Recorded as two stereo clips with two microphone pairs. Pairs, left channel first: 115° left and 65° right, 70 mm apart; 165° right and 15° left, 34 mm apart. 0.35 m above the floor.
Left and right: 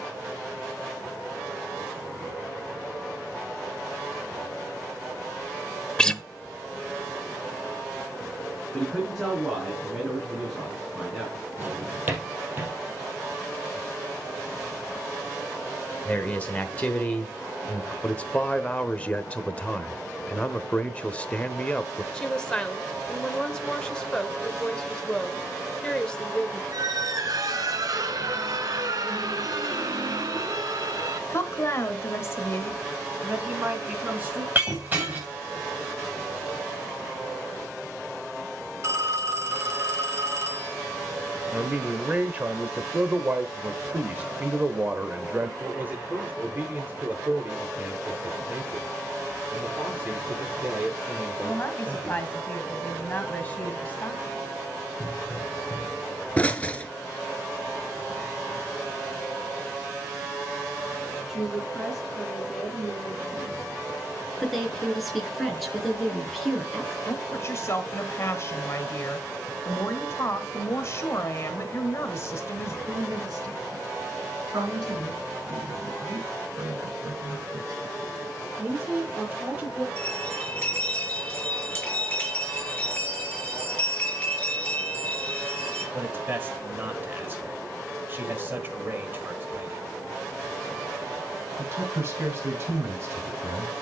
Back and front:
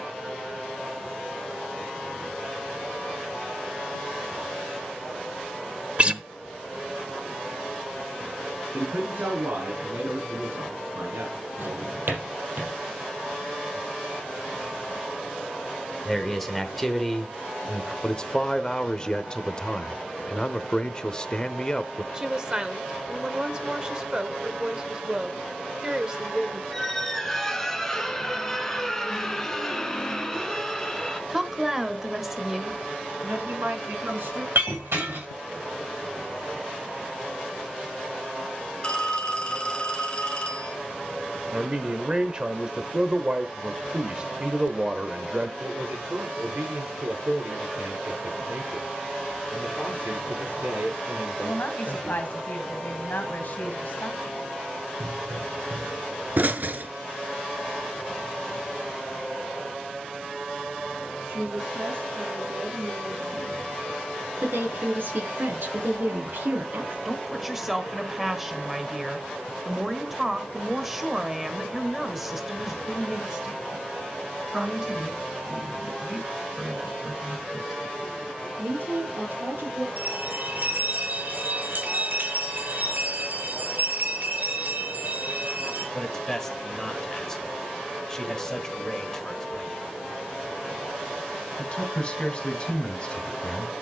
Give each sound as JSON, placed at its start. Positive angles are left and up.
{"t": 6.0, "sound": "a guitar", "azimuth_deg": 45, "distance_m": 0.8}
{"t": 8.7, "sound": "a man speaking", "azimuth_deg": 20, "distance_m": 5.0}
{"t": 11.6, "sound": "a drawer", "azimuth_deg": -5, "distance_m": 4.0}
{"t": 16.1, "sound": "a man speaking", "azimuth_deg": 120, "distance_m": 1.2}
{"t": 18.0, "sound": "a man speaking", "azimuth_deg": 165, "distance_m": 0.9}
{"t": 22.1, "sound": "a woman speaking", "azimuth_deg": 55, "distance_m": 1.2}
{"t": 26.7, "sound": "a squeak", "azimuth_deg": -85, "distance_m": 1.5}
{"t": 31.3, "sound": "a woman speaking", "azimuth_deg": 95, "distance_m": 1.3}
{"t": 33.2, "sound": "a woman speaking", "azimuth_deg": 0, "distance_m": 4.0}
{"t": 34.5, "sound": "breaking glass", "azimuth_deg": 0, "distance_m": 8.5}
{"t": 38.8, "sound": "a phone ringing", "azimuth_deg": -105, "distance_m": 2.0}
{"t": 41.5, "sound": "a man speaking", "azimuth_deg": -25, "distance_m": 0.9}
{"t": 45.6, "sound": "a man speaking", "azimuth_deg": 0, "distance_m": 8.5}
{"t": 51.4, "sound": "a woman speaking", "azimuth_deg": 180, "distance_m": 3.0}
{"t": 55.0, "sound": "a pop", "azimuth_deg": 45, "distance_m": 0.9}
{"t": 61.3, "sound": "a woman speaking", "azimuth_deg": 20, "distance_m": 4.0}
{"t": 64.4, "sound": "a woman speaking", "azimuth_deg": 25, "distance_m": 4.0}
{"t": 67.0, "sound": "a woman speaking", "azimuth_deg": 95, "distance_m": 1.3}
{"t": 72.9, "sound": "a woman speaking", "azimuth_deg": -55, "distance_m": 4.0}
{"t": 78.6, "sound": "a woman speaking", "azimuth_deg": 5, "distance_m": 8.0}
{"t": 80.0, "sound": "a bell", "azimuth_deg": 45, "distance_m": 4.5}
{"t": 85.9, "sound": "a man speaking", "azimuth_deg": -105, "distance_m": 1.7}
{"t": 91.6, "sound": "a man speaking", "azimuth_deg": -110, "distance_m": 3.5}